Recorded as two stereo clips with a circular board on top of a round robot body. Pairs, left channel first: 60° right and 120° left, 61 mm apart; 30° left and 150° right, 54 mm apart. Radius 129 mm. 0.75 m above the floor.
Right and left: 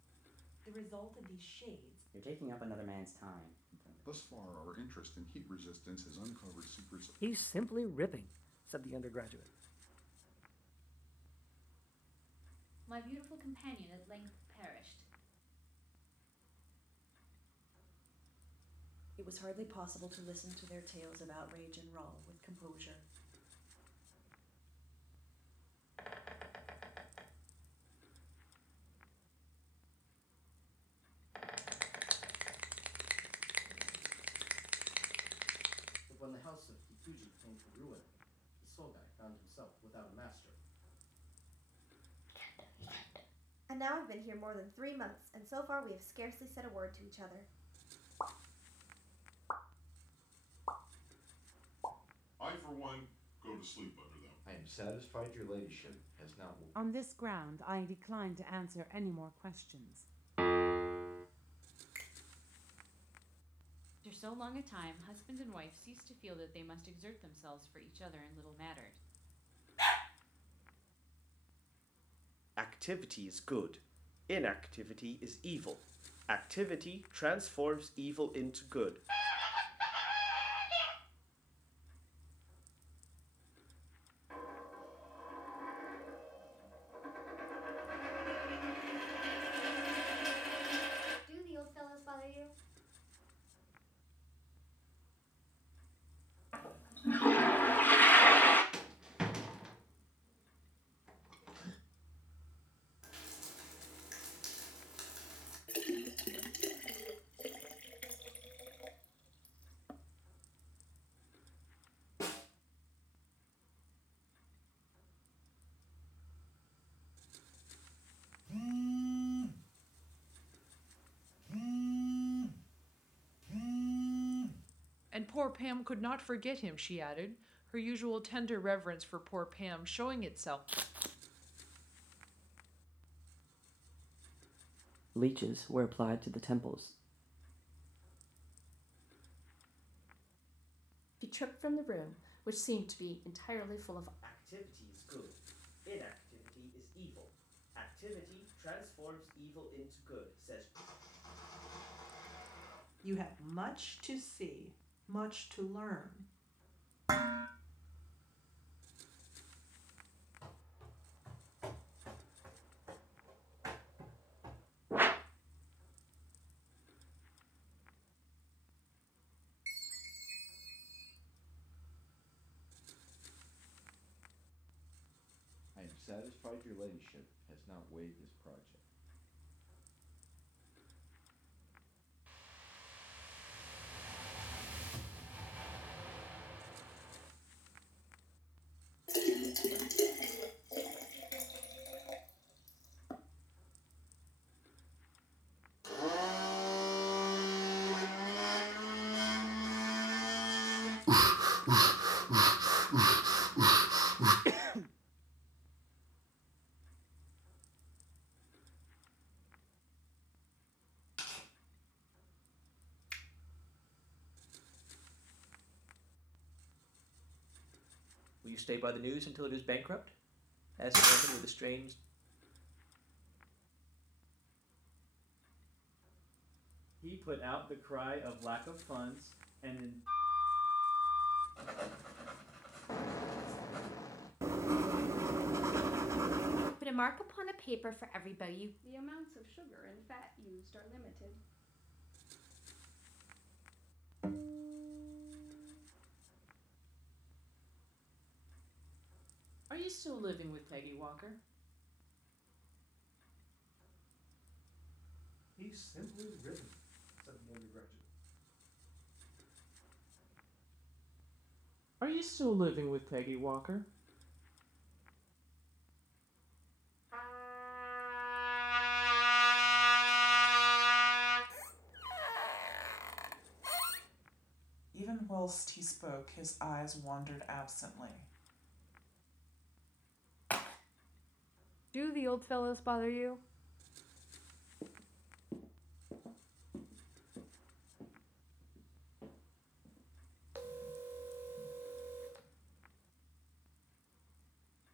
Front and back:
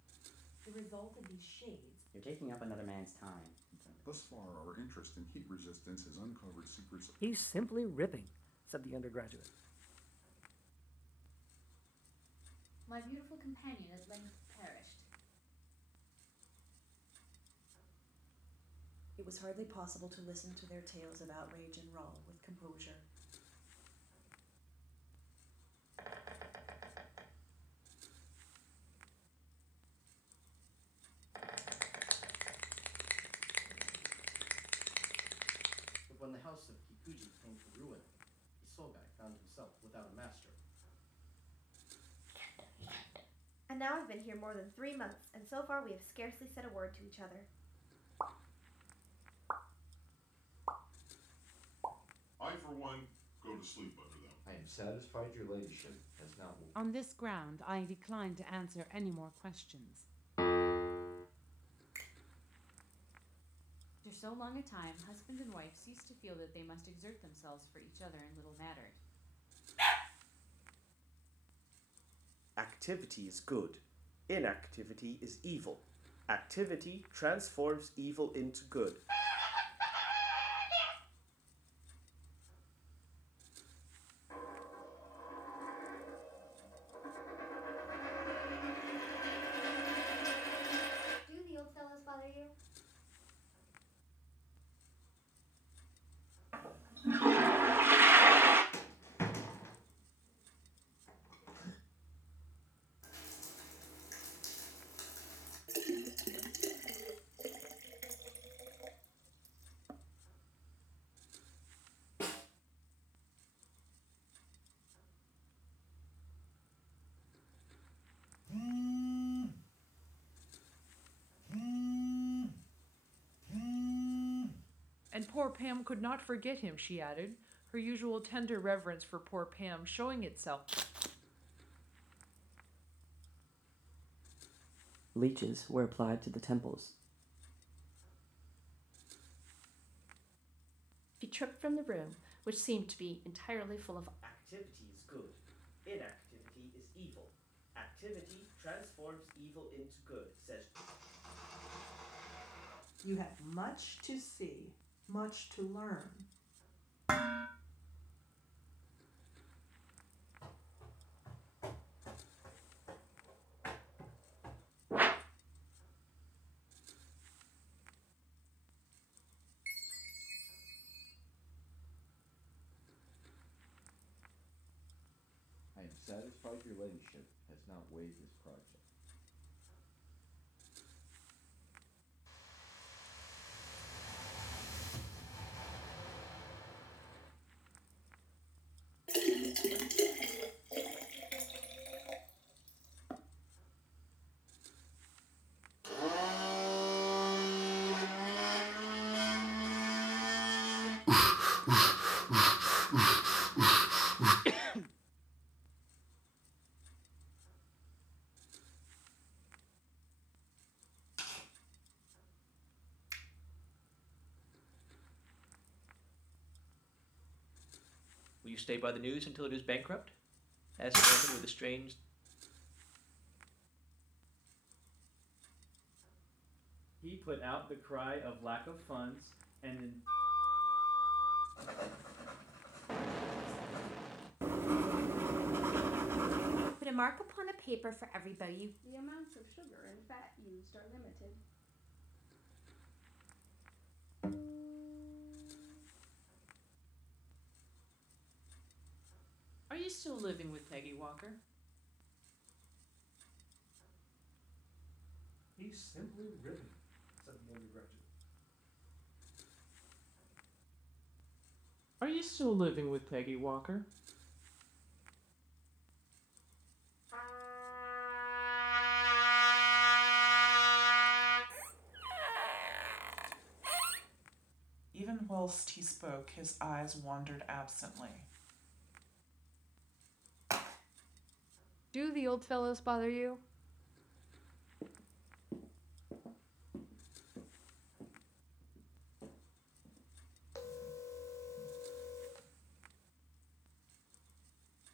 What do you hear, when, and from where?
0.7 s a woman speaking: 15° left, 3 m
2.1 s a man speaking: 95° left, 1.3 m
4.0 s a man speaking: 5° left, 1.7 m
7.2 s a man speaking: 10° right, 0.6 m
12.9 s a woman speaking: 50° left, 2.5 m
19.2 s a woman speaking: 175° left, 2 m
26.0 s a bird: 140° right, 1.4 m
31.6 s a finger snap: 65° left, 0.8 m
36.1 s a man speaking: 35° right, 3.5 m
42.3 s whispering: 100° right, 1.8 m
43.7 s a woman speaking: 95° left, 1.7 m
48.2 s a pop: 95° right, 0.8 m
52.4 s a man speaking: straight ahead, 5 m
54.5 s a man speaking: 10° left, 2.5 m
56.8 s a woman speaking: 140° left, 0.5 m
60.4 s a piano: 50° left, 0.6 m
62.0 s a finger snap: 175° left, 2.5 m
64.0 s a woman speaking: 50° left, 1.4 m
69.8 s a dog barking: 25° right, 4.5 m
72.6 s a man speaking: 165° right, 1.1 m
79.1 s a scream: 15° left, 4.5 m
84.3 s a dropped coin: 25° left, 3 m
91.3 s a woman speaking: 20° left, 3.5 m
96.5 s a toilet flushing: 115° right, 1.5 m
98.7 s a rattle: 45° left, 1.5 m
103.0 s dripping: 35° left, 3 m
105.7 s a splash: 130° right, 0.9 m
112.2 s a snare drum: 20° right, 4.5 m
118.5 s a phone buzzing: 30° left, 3 m
125.1 s a woman speaking: 170° right, 0.9 m
130.7 s scissors: 160° left, 0.9 m
135.2 s a man speaking: straight behind, 0.6 m
141.2 s a woman speaking: 80° right, 1.0 m
144.2 s a man speaking: 35° right, 3.5 m
150.8 s sawing: 55° right, 3.5 m
153.0 s a woman speaking: 40° left, 2 m
157.1 s dishes clattering: 140° left, 1.5 m
160.4 s running footsteps: 10° left, 4 m; by 164.7 s 115° left, 3.5 m
164.9 s a whoosh: 165° left, 1.0 m
169.7 s a chime: 160° left, 1.5 m
175.8 s a man speaking: 20° left, 1.3 m
182.3 s a whoosh: 50° left, 1.5 m
189.1 s a splash: 40° right, 1.3 m
195.8 s a blender: 20° right, 4 m
201.1 s breathing: 125° left, 1.1 m
204.4 s a cough: 105° left, 0.5 m
211.2 s tearing paper: 5° left, 4.5 m
213.1 s a finger snap: 140° right, 1.6 m
218.4 s a man speaking: 105° left, 1.2 m
220.9 s breaking glass: 110° left, 3 m
227.0 s a man speaking: 160° left, 2.0 m
230.1 s a flute: 35° left, 1.5 m
231.6 s writing: 25° left, 3.5 m
232.9 s an explosion: 55° right, 1.2 m
234.4 s writing: 160° left, 0.6 m
236.8 s a woman speaking: 120° right, 1.0 m
238.8 s a woman speaking: 20° left, 1.8 m
244.2 s a guitar: 75° left, 1.4 m
249.7 s a woman speaking: 125° left, 1.8 m
255.6 s a man speaking: 5° right, 4.5 m
262.0 s a woman speaking: 140° left, 0.8 m
267.1 s a trumpet: 30° left, 3 m
271.5 s a squeak: 95° right, 0.5 m
274.9 s a woman speaking: 80° right, 2.5 m
280.5 s a crack: 125° right, 1.8 m
281.9 s a woman speaking: 80° right, 0.8 m
284.8 s footsteps: 15° right, 0.7 m; by 290.1 s straight ahead, 4.5 m
290.6 s a phone ringing: 60° left, 1.5 m